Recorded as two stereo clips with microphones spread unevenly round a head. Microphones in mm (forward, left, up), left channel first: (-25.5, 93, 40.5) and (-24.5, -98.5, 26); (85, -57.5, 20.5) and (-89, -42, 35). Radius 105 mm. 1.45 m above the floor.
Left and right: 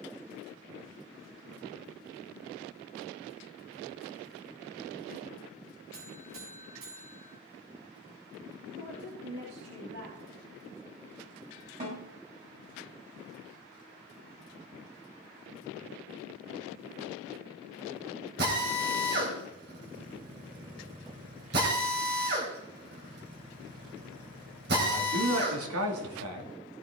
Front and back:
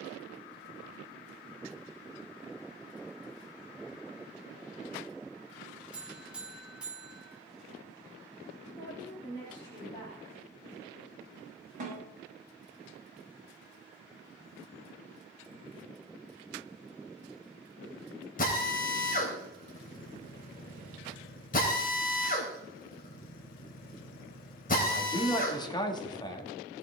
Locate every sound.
5.9 s a buzzer: 100° right, 6.5 m
8.8 s a woman speaking: 75° right, 3.5 m
11.8 s a snare drum: 140° right, 7.5 m
18.4 s a drill: 45° right, 4 m
24.9 s a man speaking: 70° right, 2.5 m